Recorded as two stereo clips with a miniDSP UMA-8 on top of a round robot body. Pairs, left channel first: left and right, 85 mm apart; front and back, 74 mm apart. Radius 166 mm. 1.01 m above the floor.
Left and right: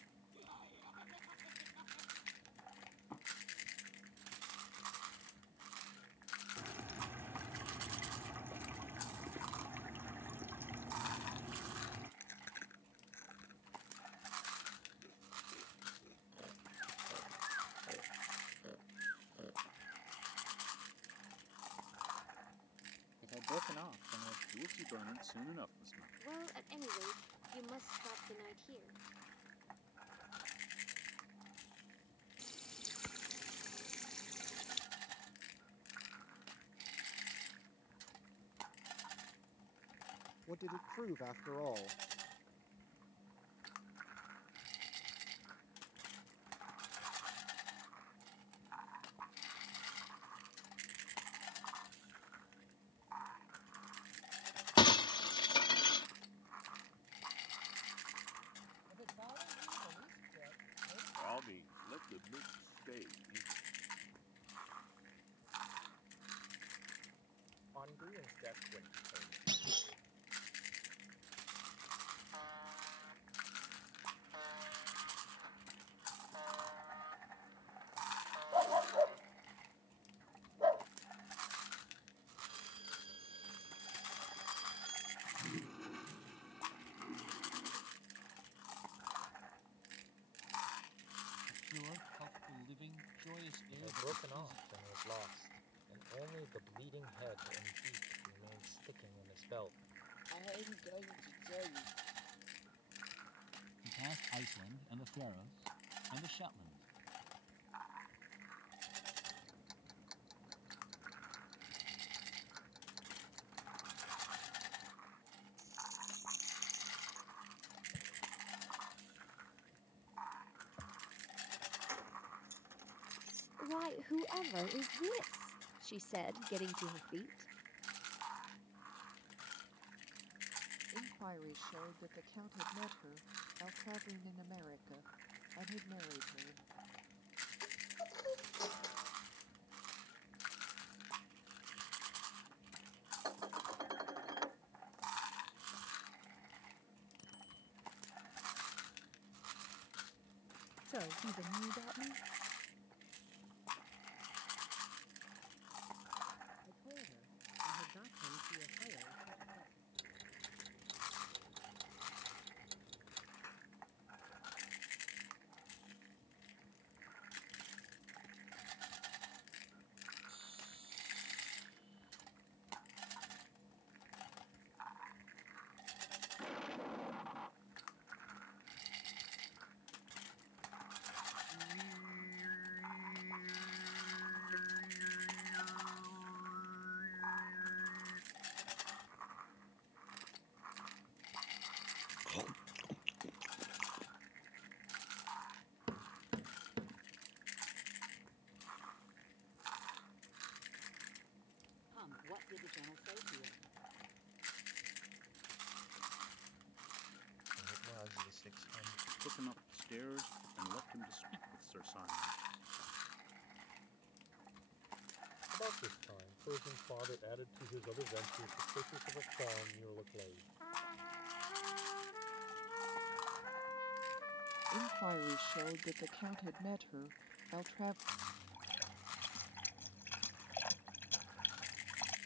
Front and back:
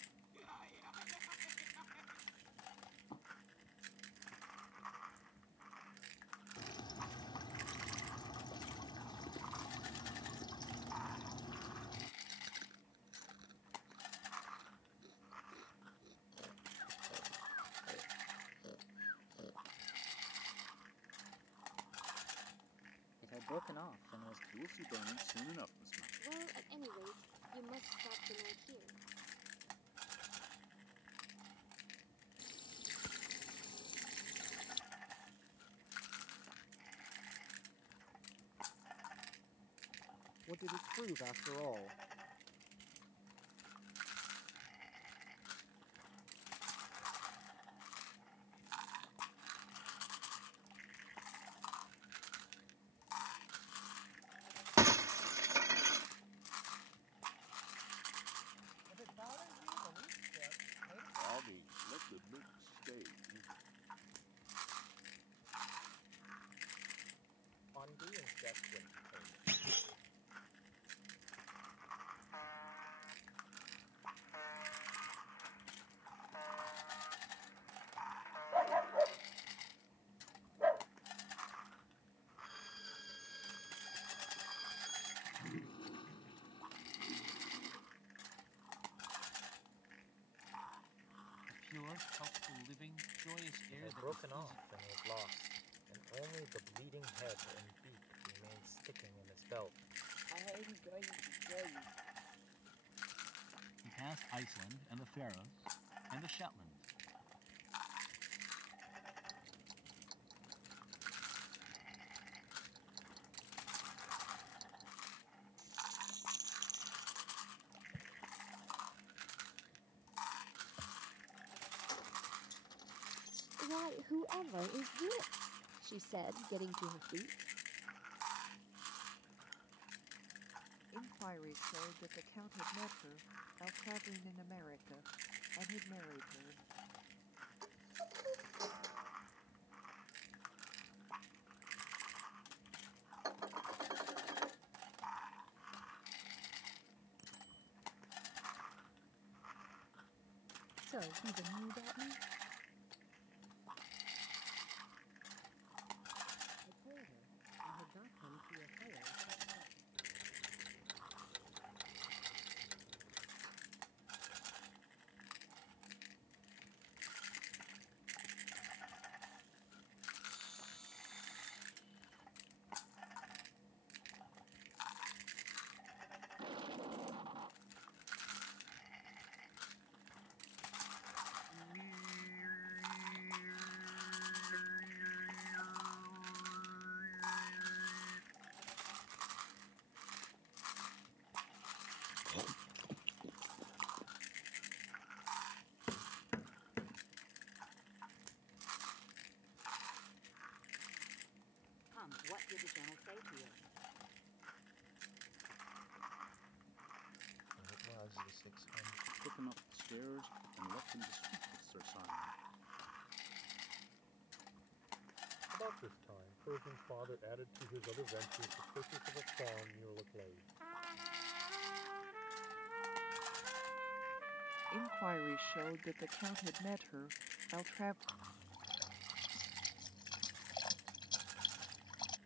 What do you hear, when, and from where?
0.3 s laughter: 100° right
2.3 s tapping: 20° left
6.6 s dripping: 25° right
12.2 s chewing: 155° left
16.3 s snoring: 20° right
23.2 s a man speaking: 40° right
24.5 s a man speaking: 45° right
26.2 s a woman speaking: 170° right
32.4 s a running tap: 5° left
40.5 s a man speaking: 40° left
54.8 s breaking glass: 125° left
58.9 s a woman speaking: 110° right
61.2 s a man speaking: 150° left
67.7 s a man speaking: 25° right
69.5 s a clunk: 120° right
72.3 s a buzzer: 50° right
78.5 s a dog barking: 120° right
82.4 s a violin: 90° right
85.2 s a toilet flushing: 5° right
91.5 s a man speaking: 75° right
93.7 s a man speaking: 125° right
100.3 s a man speaking: 115° left
103.8 s a man speaking: 105° right
109.3 s ticking: 170° right
115.6 s crumpling: 145° right
117.7 s a splash: 130° left
121.9 s keys jangling: 25° right
123.6 s a woman speaking: 175° left
129.5 s scissors: 140° right
130.9 s a woman speaking: 50° right
137.6 s a chime: 140° left
143.2 s dishes clattering: 140° right
147.2 s a bicycle bell: 130° left
150.9 s a woman speaking: 150° left
156.7 s a man speaking: 170° right
159.9 s ticking: 105° right
163.4 s a clap: 150° left
170.3 s sawing: 85° right
176.4 s an explosion: 175° right
181.5 s singing: 45° left
192.1 s chewing: 175° right
195.9 s hammering: 60° right
201.9 s a woman speaking: 65° right
207.6 s a man speaking: 5° right
209.1 s a man speaking: 170° right
215.5 s a man speaking: 130° left
220.6 s a trumpet: 115° left
224.7 s a woman speaking: 110° right
228.1 s a splash: 20° left